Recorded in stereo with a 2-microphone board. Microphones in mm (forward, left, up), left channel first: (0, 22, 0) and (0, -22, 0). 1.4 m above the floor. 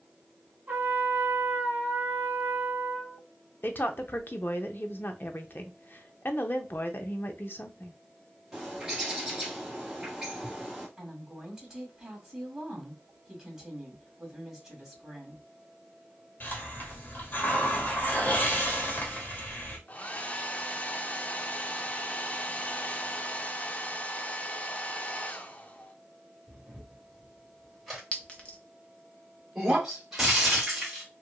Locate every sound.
0.7 s a trumpet: 45° right (ahead or behind), 2 m
3.6 s a woman speaking: 55° left (ahead or behind), 0.6 m
8.5 s a bird: 10° right (ahead or behind), 1.7 m
11.0 s a woman speaking: 10° right (ahead or behind), 2 m
16.4 s a hiss: 45° left (ahead or behind), 1.2 m
19.9 s a hair dryer: 35° left (ahead or behind), 0.5 m
26.5 s a camera shutter: 5° right (ahead or behind), 2 m
28.1 s a clink: 30° left (ahead or behind), 0.8 m
29.6 s breaking glass: 10° right (ahead or behind), 2.5 m